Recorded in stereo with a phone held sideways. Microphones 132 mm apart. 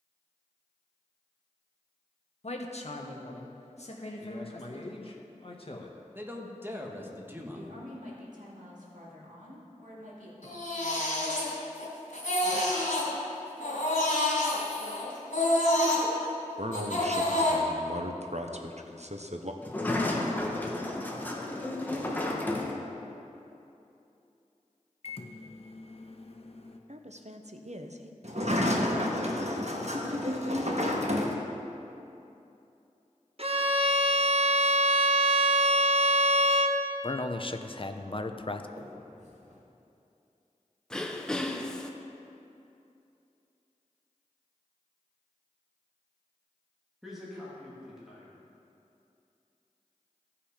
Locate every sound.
2.4 s a man speaking: 55° left (ahead or behind), 1.0 m
4.2 s a man speaking: 45° left (ahead or behind), 0.9 m
6.2 s a man speaking: 15° right (ahead or behind), 1.2 m
7.5 s a woman speaking: 70° right (ahead or behind), 2.5 m
10.4 s a baby crying: 75° left (ahead or behind), 2.5 m
16.6 s a man speaking: 55° right (ahead or behind), 0.8 m
19.6 s a sliding door: 15° left (ahead or behind), 1.0 m
25.0 s a microwave: 50° left (ahead or behind), 0.7 m
26.9 s a woman speaking: 60° right (ahead or behind), 0.7 m
28.2 s a sliding door: 55° right (ahead or behind), 1.1 m
33.4 s a violin: 50° right (ahead or behind), 0.8 m
37.0 s a man speaking: 40° left (ahead or behind), 0.6 m
38.8 s a finger snap: 60° right (ahead or behind), 1.9 m
40.9 s throat clearing: 5° left (ahead or behind), 0.6 m
47.0 s a man speaking: 5° right (ahead or behind), 1.9 m